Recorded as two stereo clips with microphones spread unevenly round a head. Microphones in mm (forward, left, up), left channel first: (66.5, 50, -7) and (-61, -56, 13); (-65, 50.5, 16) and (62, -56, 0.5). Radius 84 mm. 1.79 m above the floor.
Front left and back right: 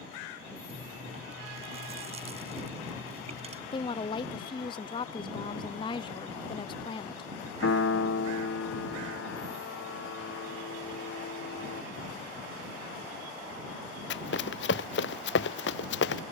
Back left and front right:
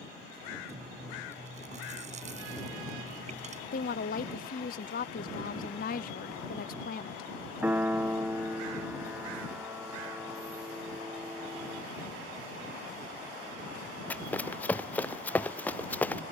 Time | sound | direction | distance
0.7 | chewing | 90° right | ?
3.7 | a woman speaking | 105° left | ?
7.6 | a piano | 40° left | ?
14.1 | running footsteps | 60° left | ?